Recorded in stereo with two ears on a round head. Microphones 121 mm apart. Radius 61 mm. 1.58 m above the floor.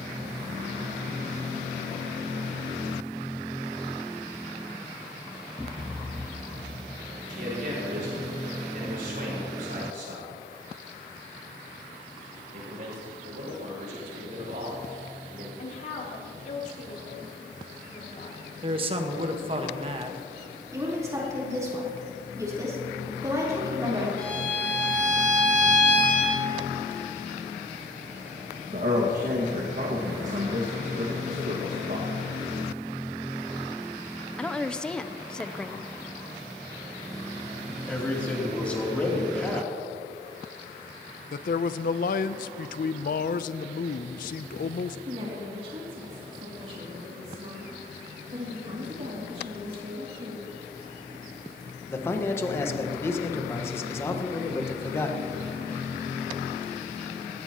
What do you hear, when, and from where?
5.6 s a thud: 10° right (ahead or behind), 1.0 m
7.3 s a man speaking: 65° right (ahead or behind), 5 m
12.5 s a man speaking: 65° right (ahead or behind), 6 m
15.6 s a woman speaking: 60° left (ahead or behind), 3 m
18.6 s a man speaking: 40° right (ahead or behind), 1.4 m
20.7 s a woman speaking: 25° right (ahead or behind), 3.5 m
24.2 s a violin: 10° left (ahead or behind), 5 m
28.7 s a man speaking: 65° right (ahead or behind), 1.8 m
34.4 s a woman speaking: 5° left (ahead or behind), 0.6 m
37.9 s a man speaking: 10° left (ahead or behind), 3 m
41.3 s a man speaking: 65° left (ahead or behind), 0.6 m
45.1 s a woman speaking: 40° right (ahead or behind), 2.5 m
51.9 s a man speaking: 20° left (ahead or behind), 1.4 m